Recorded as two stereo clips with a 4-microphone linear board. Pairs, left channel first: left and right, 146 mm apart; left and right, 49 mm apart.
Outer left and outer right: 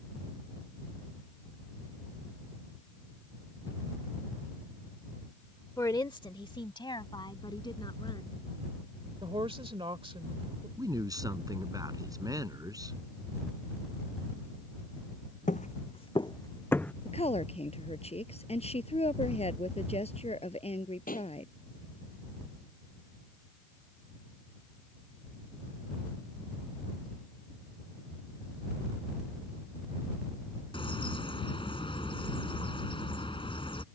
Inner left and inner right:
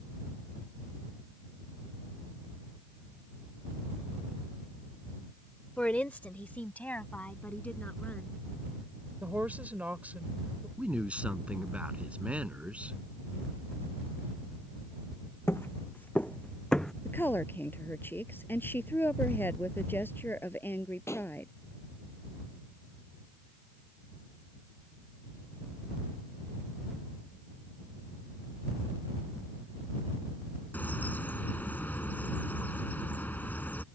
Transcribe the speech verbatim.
For an instant he seemed terrified, but he did not run. The horses and oxen. We knew something about his manners. The color came to her cheeks, and she threw up her head with a gesture of angry pride.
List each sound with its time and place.
5.8 s a woman speaking: 20° left (ahead or behind); by 8.4 s 30° left (ahead or behind)
9.2 s a woman speaking: 35° right (ahead or behind)
10.8 s a woman speaking: 25° right (ahead or behind)
15.5 s footsteps: 60° left (ahead or behind); by 16.9 s 10° left (ahead or behind)
17.1 s a woman speaking: 45° left (ahead or behind)
21.1 s a pop: 75° left (ahead or behind)
30.7 s a bird: 35° left (ahead or behind)